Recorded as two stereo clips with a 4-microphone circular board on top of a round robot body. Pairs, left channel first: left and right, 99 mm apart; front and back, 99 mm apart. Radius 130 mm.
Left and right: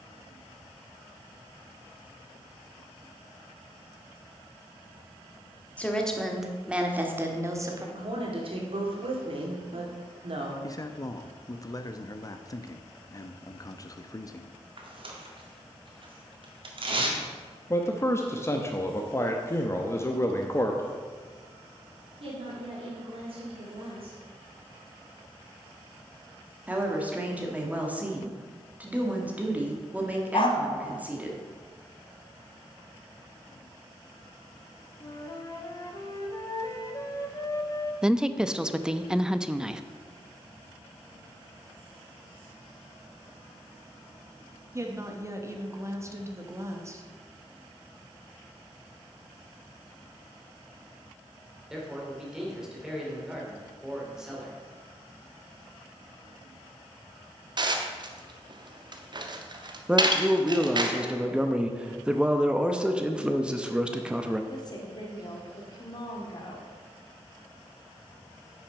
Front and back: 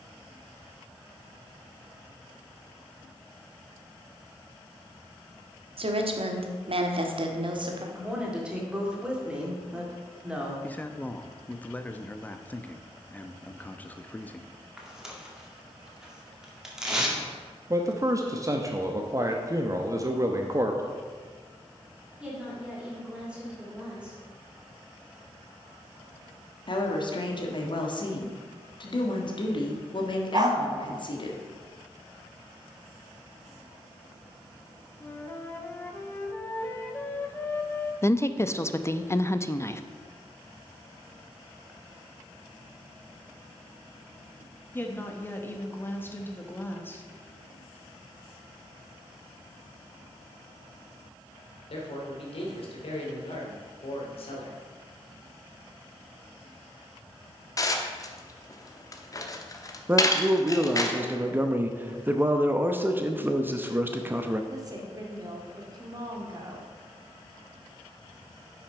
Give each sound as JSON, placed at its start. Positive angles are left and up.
{"t": 5.8, "sound": "a woman speaking", "azimuth_deg": 165, "distance_m": 1.4}
{"t": 8.0, "sound": "a woman speaking", "azimuth_deg": -100, "distance_m": 2.0}
{"t": 10.6, "sound": "a man speaking", "azimuth_deg": 65, "distance_m": 0.7}
{"t": 14.8, "sound": "tearing paper", "azimuth_deg": -100, "distance_m": 1.9}
{"t": 17.7, "sound": "a man speaking", "azimuth_deg": 140, "distance_m": 0.9}
{"t": 22.2, "sound": "a woman speaking", "azimuth_deg": -100, "distance_m": 2.5}
{"t": 26.7, "sound": "a woman speaking", "azimuth_deg": -20, "distance_m": 1.6}
{"t": 30.3, "sound": "a dog barking", "azimuth_deg": 130, "distance_m": 1.0}
{"t": 35.0, "sound": "a flute", "azimuth_deg": 60, "distance_m": 1.2}
{"t": 38.0, "sound": "a woman speaking", "azimuth_deg": -15, "distance_m": 0.6}
{"t": 44.7, "sound": "a woman speaking", "azimuth_deg": -55, "distance_m": 1.4}
{"t": 51.7, "sound": "a man speaking", "azimuth_deg": -5, "distance_m": 2.5}
{"t": 57.6, "sound": "dishes clattering", "azimuth_deg": -50, "distance_m": 1.0}
{"t": 59.9, "sound": "a man speaking", "azimuth_deg": -155, "distance_m": 0.8}
{"t": 64.5, "sound": "a woman speaking", "azimuth_deg": 135, "distance_m": 2.0}